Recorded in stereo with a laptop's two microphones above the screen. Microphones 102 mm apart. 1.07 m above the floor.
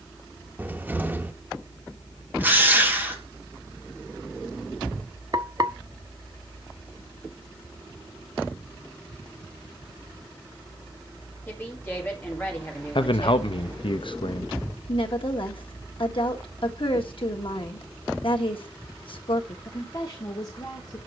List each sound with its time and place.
0.6 s a cupboard door: 20° right (ahead or behind), 0.7 m
2.4 s a drill: 20° right (ahead or behind), 1.4 m
5.3 s frying: 40° right (ahead or behind), 0.7 m
11.5 s a woman speaking: 20° left (ahead or behind), 2.0 m
12.9 s a man speaking: 60° left (ahead or behind), 0.6 m
14.9 s a woman speaking: 60° left (ahead or behind), 1.3 m
19.6 s a woman speaking: 40° left (ahead or behind), 1.1 m